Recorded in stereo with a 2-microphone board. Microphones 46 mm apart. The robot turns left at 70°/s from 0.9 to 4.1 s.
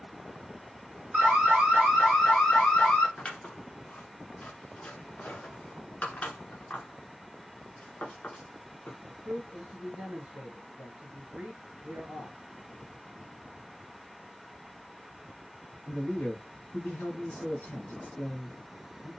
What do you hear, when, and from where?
1.1 s an alarm: 110° right, 2.5 m; by 3.1 s 115° left, 2.5 m
3.2 s scissors: 20° left (ahead or behind), 1.1 m; by 9.0 s 30° left (ahead or behind), 1.1 m
9.1 s a man speaking: 30° right (ahead or behind), 1.6 m
15.9 s a man speaking: 35° left (ahead or behind), 1.7 m